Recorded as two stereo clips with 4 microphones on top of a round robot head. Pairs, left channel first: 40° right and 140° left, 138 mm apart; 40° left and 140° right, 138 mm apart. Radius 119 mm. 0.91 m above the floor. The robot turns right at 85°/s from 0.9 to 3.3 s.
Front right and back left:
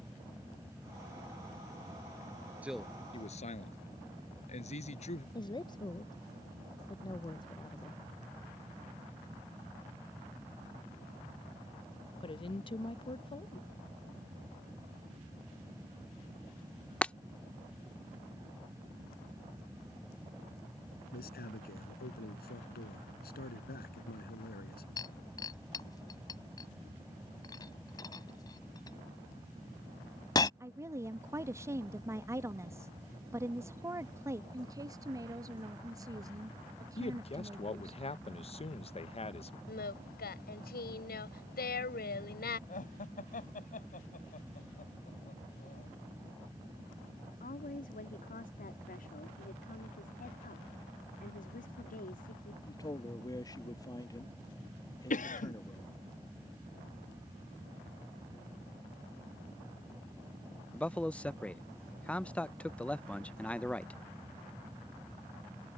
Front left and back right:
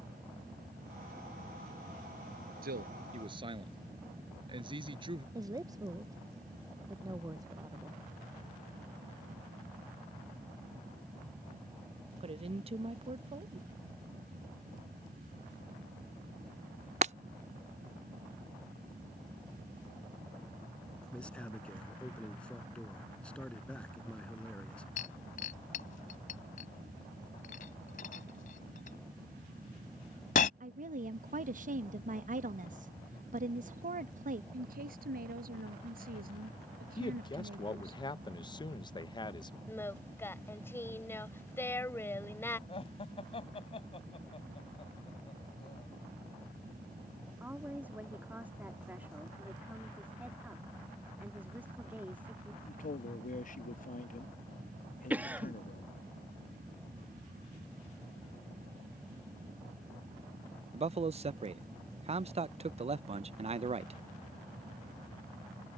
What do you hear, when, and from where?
2.6 s a man speaking: 140° right; by 5.2 s 85° right
5.3 s a woman speaking: 85° right
12.2 s a woman speaking: 95° right
17.0 s breaking glass: 120° right
21.1 s a man speaking: 40° right
25.0 s breaking glass: 20° left
30.6 s a woman speaking: 150° right
34.5 s a woman speaking: 155° right
37.0 s a man speaking: 10° right
39.7 s singing: 35° right
42.7 s laughter: 10° right
47.4 s a woman speaking: 60° right
52.6 s a man speaking: 25° left
55.1 s a cough: 60° right
60.7 s a man speaking: 120° right